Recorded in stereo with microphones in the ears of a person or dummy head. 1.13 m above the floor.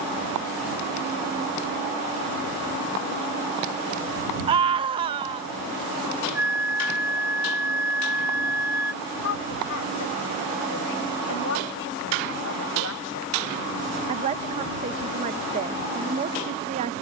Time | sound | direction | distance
4.5 | a scream | 25° right (ahead or behind) | ?
6.3 | a flute | 80° right | ?
9.0 | a woman speaking | 70° left (ahead or behind) | ?
14.1 | a woman speaking | 25° right (ahead or behind) | ?